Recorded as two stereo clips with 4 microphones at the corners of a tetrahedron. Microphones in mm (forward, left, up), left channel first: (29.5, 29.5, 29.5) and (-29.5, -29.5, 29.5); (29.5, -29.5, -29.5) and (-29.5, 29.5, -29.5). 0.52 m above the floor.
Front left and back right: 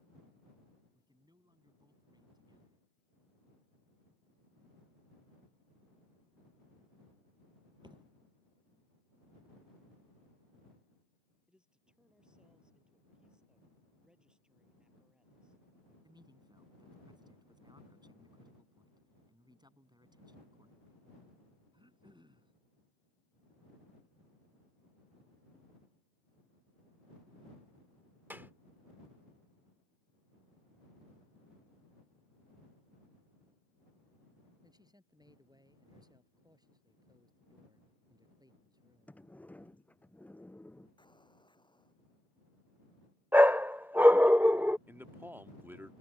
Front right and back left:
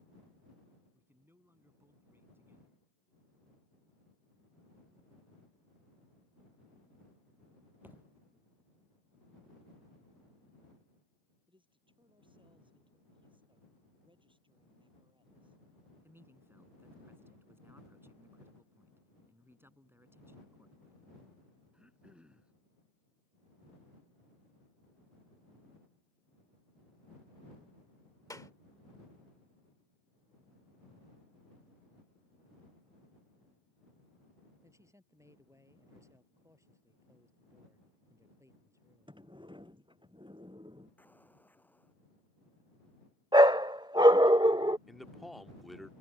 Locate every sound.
0.9 s a man speaking: 165° right
7.8 s a thud: 160° right
11.5 s a man speaking: 145° left
16.0 s a man speaking: 165° right
21.7 s throat clearing: 150° right
28.3 s a clap: 75° right
34.6 s a man speaking: 170° right
39.1 s a sliding door: 120° left
41.0 s an explosion: 25° left
43.3 s a dog barking: 160° left
44.9 s a man speaking: 135° right